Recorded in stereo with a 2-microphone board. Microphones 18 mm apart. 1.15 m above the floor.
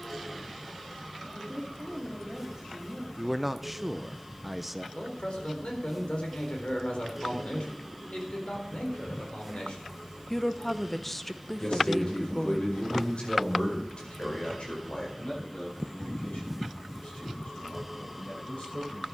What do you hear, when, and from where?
1.3 s a woman speaking: 25° right (ahead or behind), 2.5 m
3.2 s a man speaking: 5° right (ahead or behind), 0.5 m
5.0 s a man speaking: 85° left, 3.5 m
10.3 s a woman speaking: 15° left (ahead or behind), 0.7 m
11.6 s a man speaking: 75° left (ahead or behind), 5.5 m
15.2 s a man speaking: 75° left (ahead or behind), 8.5 m